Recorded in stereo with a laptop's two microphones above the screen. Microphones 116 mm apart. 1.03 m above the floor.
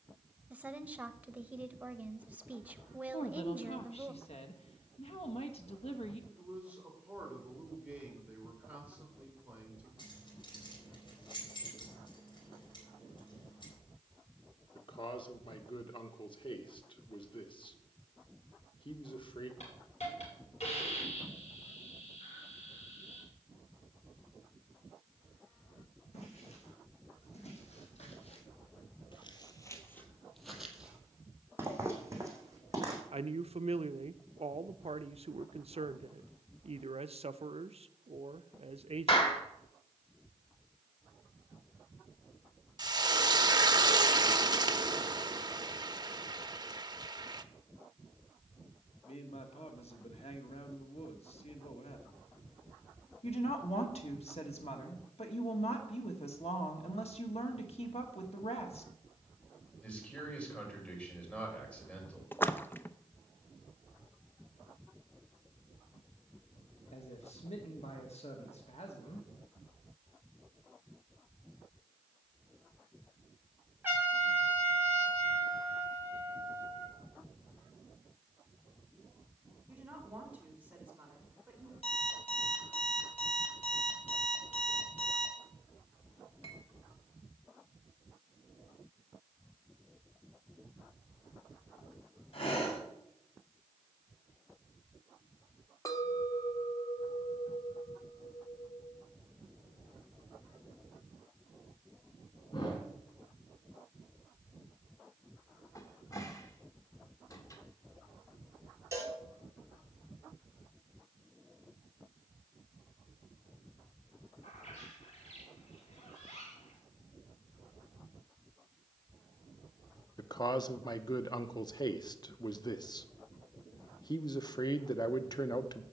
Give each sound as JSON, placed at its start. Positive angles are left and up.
{"t": 0.5, "sound": "a woman speaking", "side_deg": -15, "distance_m": 0.6}
{"t": 3.1, "sound": "a woman speaking", "side_deg": 60, "distance_m": 1.1}
{"t": 6.3, "sound": "a man speaking", "side_deg": -10, "distance_m": 4.5}
{"t": 10.0, "sound": "keys jangling", "side_deg": 45, "distance_m": 4.0}
{"t": 14.8, "sound": "a man speaking", "side_deg": 45, "distance_m": 1.1}
{"t": 19.6, "sound": "a hiss", "side_deg": 75, "distance_m": 5.5}
{"t": 26.1, "sound": "footsteps", "side_deg": 65, "distance_m": 4.5}
{"t": 33.1, "sound": "a man speaking", "side_deg": -60, "distance_m": 0.6}
{"t": 39.1, "sound": "a clap", "side_deg": 50, "distance_m": 1.7}
{"t": 42.8, "sound": "frying", "side_deg": -35, "distance_m": 0.6}
{"t": 49.0, "sound": "a man speaking", "side_deg": 65, "distance_m": 1.3}
{"t": 53.2, "sound": "a woman speaking", "side_deg": 65, "distance_m": 1.6}
{"t": 59.8, "sound": "a man speaking", "side_deg": 10, "distance_m": 5.5}
{"t": 62.3, "sound": "a splash", "side_deg": 20, "distance_m": 0.6}
{"t": 66.9, "sound": "a man speaking", "side_deg": 65, "distance_m": 1.2}
{"t": 73.8, "sound": "a trumpet", "side_deg": -15, "distance_m": 5.5}
{"t": 79.7, "sound": "a woman speaking", "side_deg": -15, "distance_m": 4.0}
{"t": 81.8, "sound": "an alarm clock", "side_deg": 60, "distance_m": 3.0}
{"t": 86.4, "sound": "cutlery clinking", "side_deg": 55, "distance_m": 1.8}
{"t": 92.3, "sound": "breathing", "side_deg": 55, "distance_m": 2.5}
{"t": 95.8, "sound": "a clink", "side_deg": 30, "distance_m": 0.6}
{"t": 102.5, "sound": "a thud", "side_deg": 45, "distance_m": 4.0}
{"t": 105.8, "sound": "a cupboard door", "side_deg": 30, "distance_m": 1.7}
{"t": 108.9, "sound": "a cowbell", "side_deg": -25, "distance_m": 3.5}
{"t": 114.4, "sound": "a bird", "side_deg": 80, "distance_m": 2.0}
{"t": 120.2, "sound": "a man speaking", "side_deg": 35, "distance_m": 0.6}